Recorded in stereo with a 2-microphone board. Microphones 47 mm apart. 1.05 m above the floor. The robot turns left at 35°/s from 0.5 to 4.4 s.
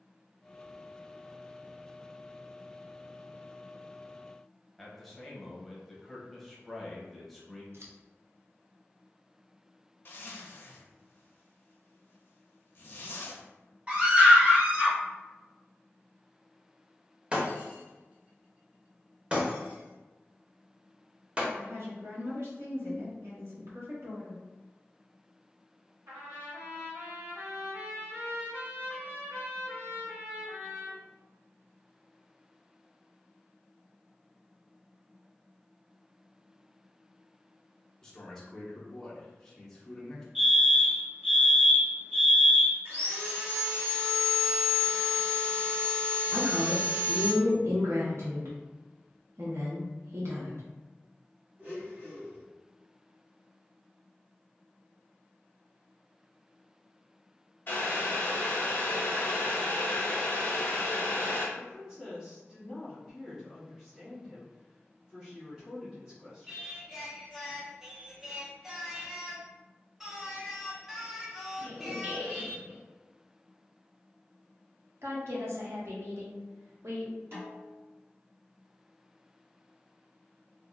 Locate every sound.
4.8 s a man speaking: 5° left (ahead or behind), 0.7 m
7.7 s scissors: 60° right (ahead or behind), 0.5 m
10.1 s a zipper: 45° left (ahead or behind), 0.6 m
13.9 s a scream: 30° right (ahead or behind), 1.3 m
17.3 s breaking glass: 25° right (ahead or behind), 0.8 m
21.6 s a woman speaking: 65° right (ahead or behind), 1.1 m
26.1 s a trumpet: 65° right (ahead or behind), 1.4 m
38.0 s a man speaking: 10° left (ahead or behind), 0.8 m
40.4 s a fire alarm: 15° right (ahead or behind), 1.3 m
42.9 s sawing: 75° right (ahead or behind), 1.2 m
46.3 s a woman speaking: 70° right (ahead or behind), 0.7 m
51.6 s a blender: 45° right (ahead or behind), 1.9 m
57.7 s boiling: 40° left (ahead or behind), 0.9 m
61.6 s a woman speaking: 10° right (ahead or behind), 1.5 m
66.5 s singing: 5° right (ahead or behind), 0.6 m
71.6 s a squeak: 30° right (ahead or behind), 1.2 m
75.0 s a woman speaking: 65° right (ahead or behind), 0.9 m
77.3 s a snare drum: 55° right (ahead or behind), 1.8 m